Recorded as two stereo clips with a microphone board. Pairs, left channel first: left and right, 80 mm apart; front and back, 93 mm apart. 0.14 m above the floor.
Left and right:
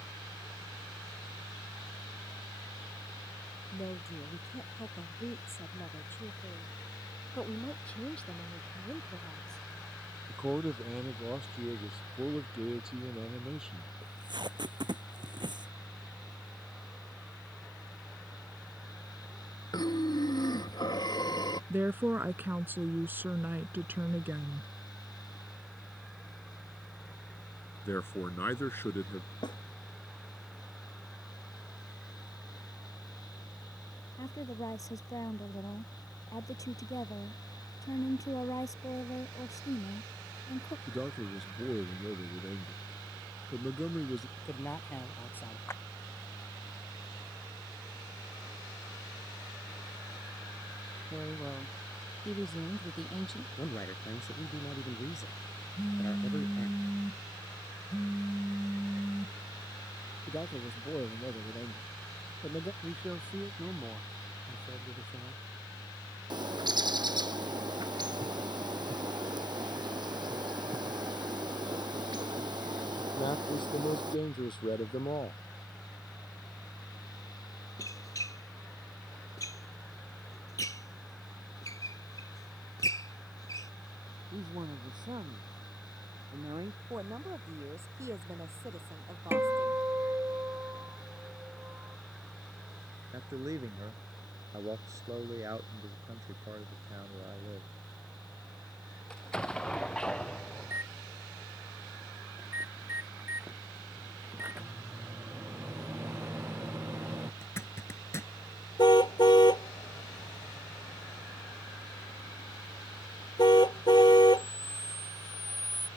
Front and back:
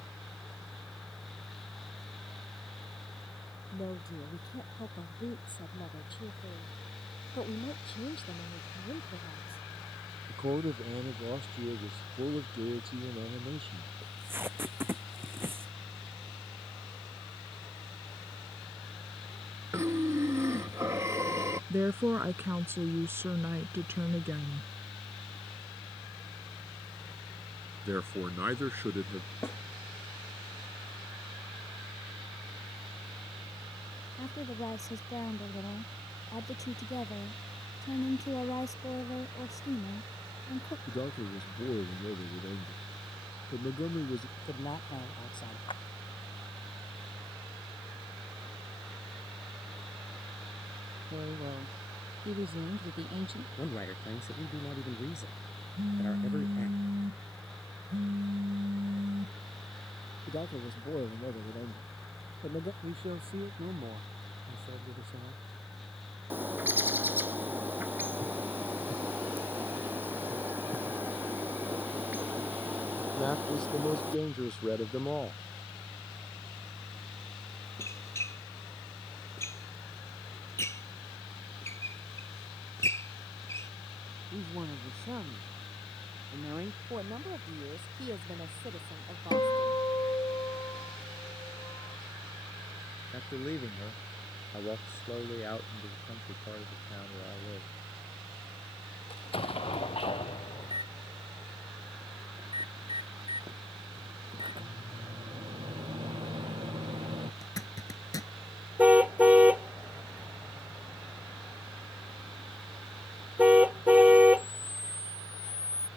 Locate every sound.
3.7 s a woman speaking: 50° left; by 9.7 s 5° left
10.3 s a man speaking: 170° right
14.0 s tape being pulled: 115° right
19.7 s breathing: 120° left
21.7 s a woman speaking: 135° right
27.9 s a man speaking: 130° left
29.4 s a snare drum: 65° left
34.2 s a woman speaking: 50° left
40.9 s a man speaking: straight ahead
44.4 s a man speaking: 25° left
45.7 s a clap: 35° left
51.1 s a woman speaking: 175° left
53.6 s a man speaking: 55° left
55.8 s a phone buzzing: straight behind
60.3 s a man speaking: 30° left
62.8 s a man speaking: 165° right
66.3 s a bird: 110° right
73.2 s a man speaking: 80° left
77.8 s a squeak: 55° left
84.3 s a woman speaking: 115° right
86.9 s a woman speaking: 140° right
89.3 s a guitar: 35° right
93.1 s a man speaking: 55° right
99.1 s an explosion: 10° left
100.6 s a microwave: 150° right
107.4 s a zipper: 40° left
108.8 s a car horn: 105° left
114.4 s a camera shutter: 35° left